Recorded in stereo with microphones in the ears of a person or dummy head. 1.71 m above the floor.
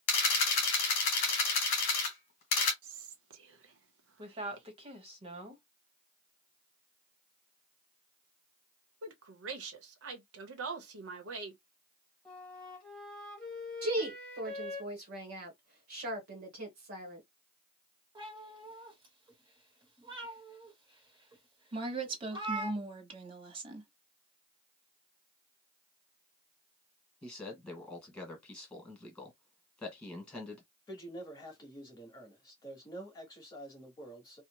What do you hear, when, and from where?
0.1 s a camera shutter: 50° left (ahead or behind), 1.3 m
2.8 s whispering: 80° right, 0.8 m
4.2 s a woman speaking: 35° right (ahead or behind), 1.0 m
9.0 s a woman speaking: 80° right, 0.8 m
12.2 s a flute: 10° left (ahead or behind), 1.2 m
13.8 s a woman speaking: 50° right (ahead or behind), 0.9 m
18.1 s a cat meowing: 25° right (ahead or behind), 1.3 m
21.7 s a woman speaking: 30° right (ahead or behind), 1.1 m
27.2 s a man speaking: 10° left (ahead or behind), 1.3 m
30.9 s a man speaking: 20° left (ahead or behind), 1.2 m